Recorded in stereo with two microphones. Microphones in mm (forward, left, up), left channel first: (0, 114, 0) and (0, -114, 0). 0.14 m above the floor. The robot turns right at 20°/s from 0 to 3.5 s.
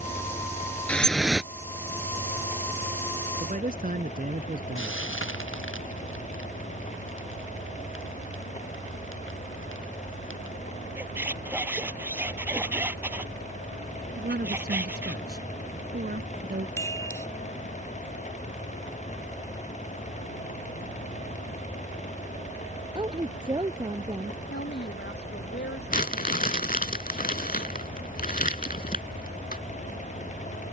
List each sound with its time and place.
0.9 s dripping: 5° left (ahead or behind); by 1.5 s 5° right (ahead or behind)
3.4 s a man speaking: 40° right (ahead or behind)
4.8 s frying: 65° left (ahead or behind)
11.0 s a squeak: 10° right (ahead or behind)
14.2 s a woman speaking: 45° right (ahead or behind)
16.8 s a chime: 10° left (ahead or behind)
22.9 s a woman speaking: 20° right (ahead or behind)
24.5 s a woman speaking: 50° left (ahead or behind)
25.9 s crumpling: 40° left (ahead or behind)